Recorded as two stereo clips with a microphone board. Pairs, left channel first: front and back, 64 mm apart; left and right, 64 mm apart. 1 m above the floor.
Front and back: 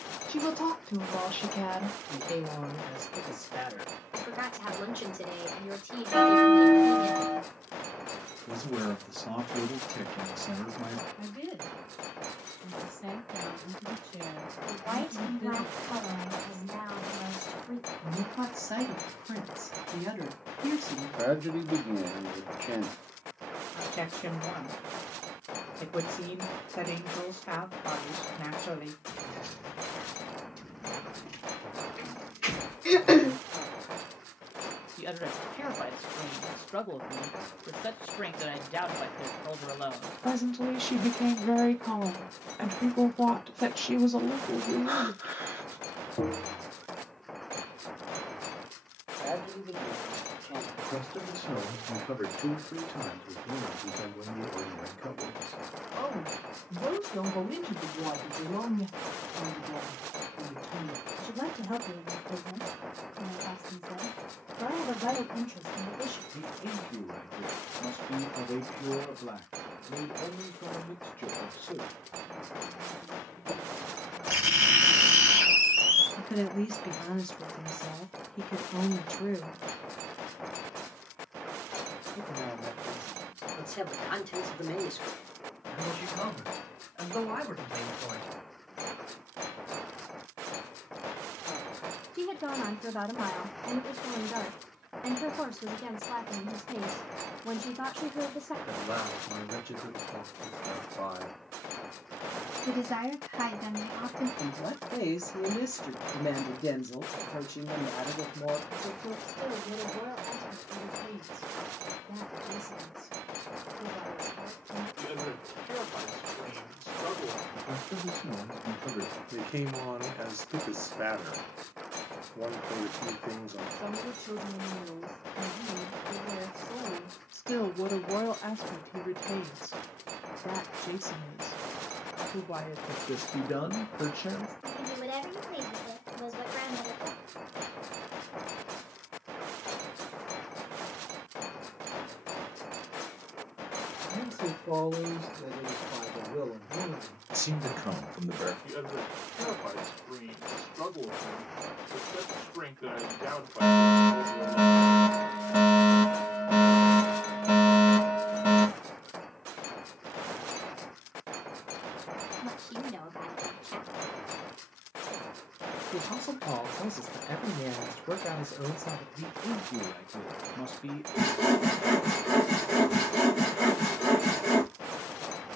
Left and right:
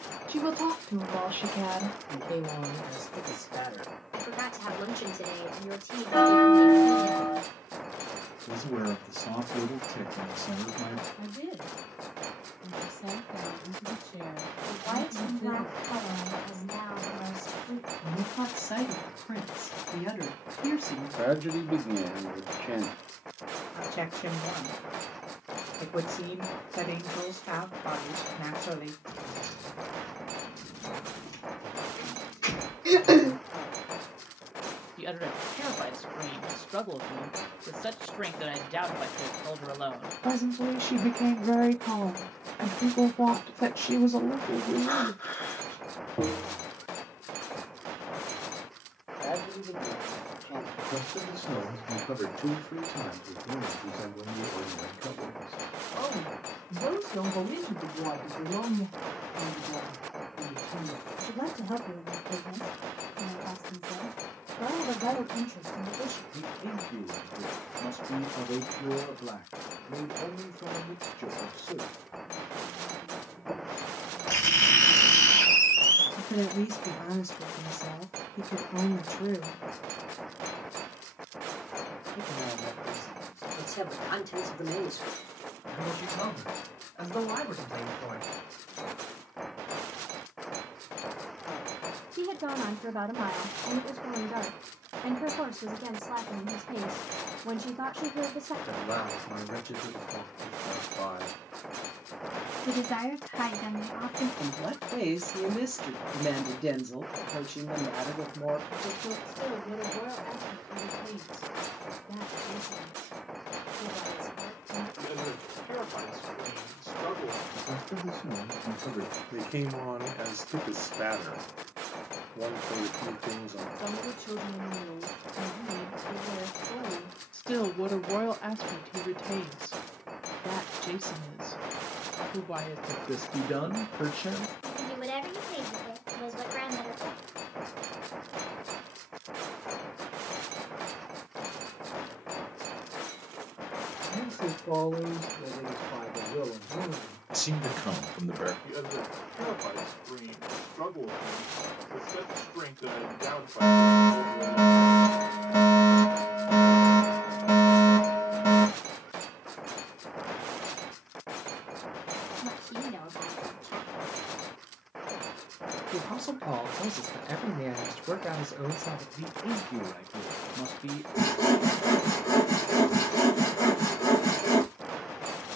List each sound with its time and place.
0.3 s a woman speaking: 55° right, 0.6 m
2.1 s a man speaking: 100° left, 1.4 m
4.1 s a woman speaking: 120° left, 1.7 m
6.1 s a bell: 95° left, 1.5 m
8.5 s a man speaking: 90° left, 1.0 m
11.2 s a woman speaking: 100° left, 3 m
14.7 s a woman speaking: 110° left, 1.7 m
18.0 s a woman speaking: 140° left, 1.6 m
21.2 s a man speaking: 140° right, 0.8 m
23.7 s a man speaking: 60° left, 1.4 m
29.1 s keys jangling: 105° left, 2.5 m
32.9 s throat clearing: 75° right, 0.6 m
35.0 s a man speaking: 25° left, 0.7 m
40.2 s a woman speaking: 90° left, 0.7 m
44.9 s breathing: 135° left, 0.7 m
46.2 s tapping: 20° left, 0.7 m
49.2 s a man speaking: 120° left, 2.5 m
50.8 s a man speaking: 75° left, 2 m
56.0 s a woman speaking: 105° left, 2 m
61.2 s a woman speaking: 100° left, 1.5 m
66.3 s a man speaking: 55° left, 1.4 m
72.1 s writing: 125° left, 1.4 m
76.2 s a woman speaking: 70° left, 0.8 m
82.2 s a man speaking: 115° left, 1.2 m
83.6 s a man speaking: 75° left, 1.4 m
85.7 s a man speaking: 85° left, 2.5 m
92.1 s a woman speaking: 100° right, 0.5 m
98.7 s a man speaking: 130° left, 2.5 m
102.7 s a woman speaking: 145° left, 1.4 m
104.4 s a woman speaking: 5° right, 0.8 m
109.2 s a woman speaking: 145° left, 1.1 m
115.0 s a man speaking: 80° left, 3 m
117.5 s a man speaking: 95° left, 2 m
119.3 s a man speaking: 135° right, 0.7 m
123.8 s a woman speaking: 140° left, 0.9 m
127.3 s a woman speaking: 20° left, 0.5 m
132.9 s a man speaking: 30° left, 0.7 m
134.6 s a woman speaking: 170° left, 1.0 m
144.1 s a man speaking: 140° left, 1.2 m
147.3 s a man speaking: 175° right, 0.8 m
148.6 s a man speaking: 100° left, 2.5 m
153.6 s a fire alarm: 120° left, 2 m
162.4 s a woman speaking: 105° left, 0.7 m
165.9 s a man speaking: 20° right, 0.6 m
169.1 s a man speaking: 50° left, 0.7 m
171.1 s sawing: 100° left, 2.5 m